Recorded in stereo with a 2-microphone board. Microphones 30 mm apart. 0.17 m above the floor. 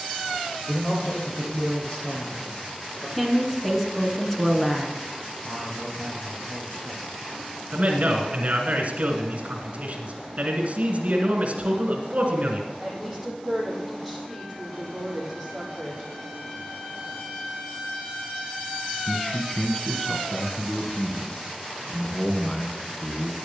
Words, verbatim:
Penguins face broke into a lab. The men know, and they are very skilled in these computations, that it exceeds the enormous total of forty million. At least a third of each speech was devoted to suffrage. Since she changed herself back into a female, in the whole night,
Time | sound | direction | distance
0.7 | a man speaking | 35° left (ahead or behind) | 5.5 m
3.2 | a woman speaking | 10° left (ahead or behind) | 2 m
5.4 | a man speaking | 10° left (ahead or behind) | 3.5 m
7.7 | a man speaking | 50° right (ahead or behind) | 2 m
12.8 | a woman speaking | 5° left (ahead or behind) | 5 m
19.1 | a man speaking | 15° left (ahead or behind) | 1.5 m